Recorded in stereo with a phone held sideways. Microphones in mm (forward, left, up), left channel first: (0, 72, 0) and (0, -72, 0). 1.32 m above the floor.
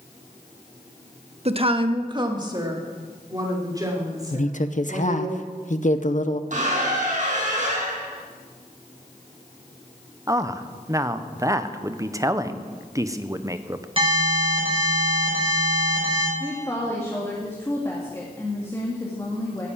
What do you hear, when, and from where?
1.4 s a woman speaking: 40° right (ahead or behind), 0.7 m; by 5.3 s 20° right (ahead or behind), 5 m
4.3 s a woman speaking: 55° left (ahead or behind), 0.6 m
6.5 s a squeak: 55° right (ahead or behind), 5.5 m
10.3 s a man speaking: 20° right (ahead or behind), 0.7 m
14.0 s an alarm: 35° right (ahead or behind), 3.5 m
16.4 s a woman speaking: 20° left (ahead or behind), 1.8 m